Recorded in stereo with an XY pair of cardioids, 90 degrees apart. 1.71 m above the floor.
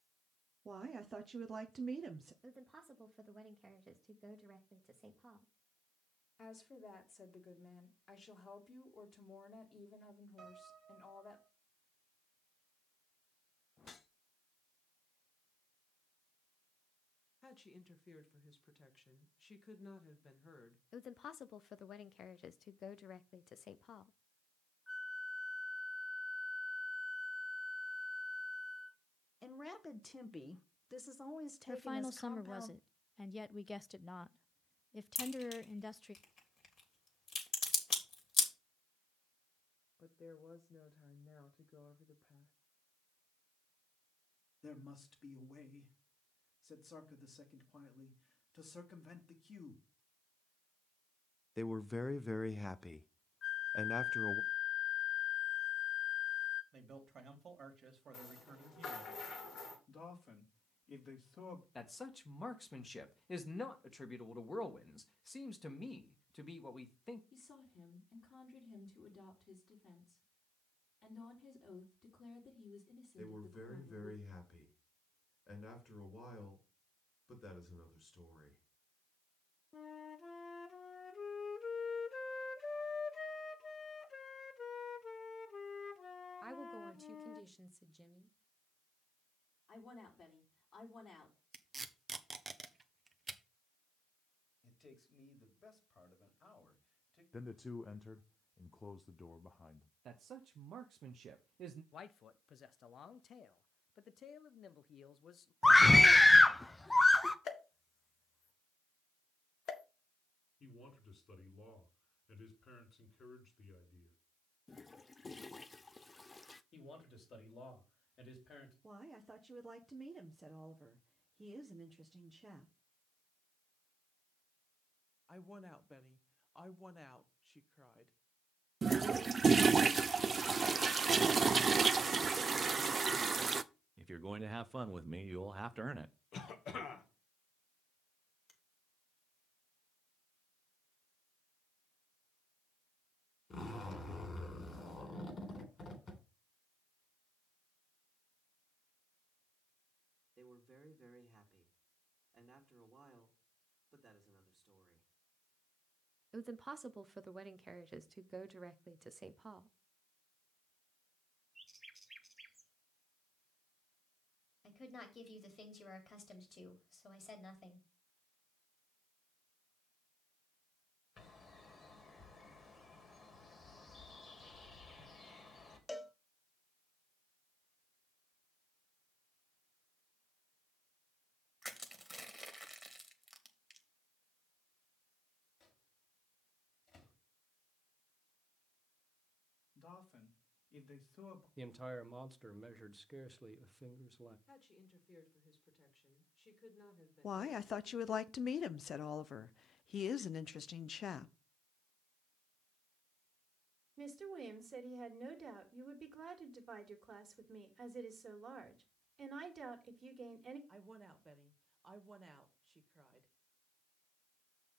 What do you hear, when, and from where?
0.7 s a woman speaking: 40° right, 1.0 m
2.4 s a woman speaking: 30° right, 1.6 m
6.4 s a woman speaking: 40° left, 2.5 m
10.4 s a piano: 45° right, 2.5 m
13.8 s a whoosh: 40° left, 0.9 m
17.4 s a woman speaking: 35° left, 1.7 m
20.9 s a woman speaking: 60° left, 0.6 m
24.9 s a flute: 5° left, 0.8 m
29.4 s a woman speaking: 20° left, 1.4 m
31.7 s a woman speaking: 20° left, 0.5 m
35.1 s a crack: 50° left, 3.5 m
40.0 s a woman speaking: 50° left, 1.2 m
44.6 s a man speaking: 45° left, 2.5 m
51.6 s a man speaking: 15° left, 0.6 m
53.4 s a flute: 65° left, 0.6 m
56.7 s a man speaking: 60° right, 2.5 m
58.1 s a rattle: 70° left, 3.5 m
59.9 s a man speaking: 60° left, 3 m
61.8 s a man speaking: 25° left, 1.7 m
67.3 s a woman speaking: 55° left, 3.5 m
73.2 s a man speaking: 50° left, 4 m
79.7 s a flute: 35° left, 1.0 m
86.4 s a woman speaking: 10° right, 1.0 m
89.7 s a woman speaking: 55° left, 3.5 m
91.5 s tape being pulled: 30° right, 1.1 m
94.6 s a man speaking: 40° left, 3 m
97.3 s a man speaking: 25° left, 0.8 m
100.0 s a man speaking: 70° right, 0.9 m
101.9 s a man speaking: 60° left, 0.8 m
105.6 s a scream: 15° left, 0.8 m
107.5 s a pop: 65° left, 1.4 m
110.6 s a man speaking: 50° left, 4 m
114.7 s a toilet flushing: 25° left, 0.7 m
116.7 s a man speaking: 60° left, 3.5 m
118.8 s a woman speaking: 25° right, 1.2 m
125.3 s a woman speaking: 15° left, 1.2 m
128.8 s a toilet flushing: 45° right, 0.6 m
134.0 s a man speaking: 25° right, 0.8 m
136.3 s a cough: 70° left, 2 m
138.5 s a finger snap: 40° left, 2 m
143.5 s a zipper: 45° left, 3.5 m
150.4 s a man speaking: 45° right, 2 m
156.3 s a woman speaking: 30° right, 0.9 m
161.6 s a bird: 15° right, 1.7 m
164.6 s a woman speaking: 45° left, 3 m
171.2 s a bird: 45° left, 3 m
175.9 s a cowbell: 10° left, 0.8 m
181.6 s crushing: straight ahead, 2 m
185.6 s a microwave: 50° left, 3.5 m
189.8 s a man speaking: 65° left, 3 m
191.6 s a man speaking: 15° right, 1.2 m
194.5 s a woman speaking: 35° left, 2.5 m
197.2 s a woman speaking: 60° left, 0.7 m
204.0 s a woman speaking: 50° right, 2.5 m
210.7 s a woman speaking: 30° right, 2 m